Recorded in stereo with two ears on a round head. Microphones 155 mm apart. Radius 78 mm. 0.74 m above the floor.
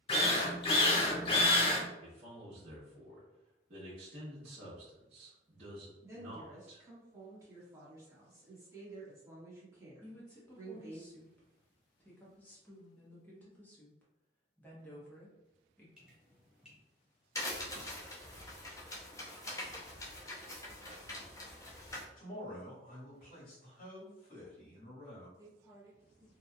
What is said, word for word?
It follows, therefore, that extended substance does then, not... Then, dearest, come home to your father's house and stay there as long as you can. He would sit before Bring his soup, take up a spoon and look into the soup, bend over it. it Tomorrow, I will place the whole thirty in a row. Big party.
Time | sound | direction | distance
0.1 | a drill | 35° left (ahead or behind) | 0.6 m
2.0 | a man speaking | 40° right (ahead or behind) | 0.9 m
6.0 | a woman speaking | 20° right (ahead or behind) | 1.2 m
10.0 | a woman speaking | 10° left (ahead or behind) | 0.8 m
16.0 | dripping | 5° right (ahead or behind) | 0.8 m
17.4 | a crack | 20° left (ahead or behind) | 0.5 m
22.2 | a man speaking | 55° left (ahead or behind) | 1.6 m
25.4 | a woman speaking | 20° right (ahead or behind) | 0.7 m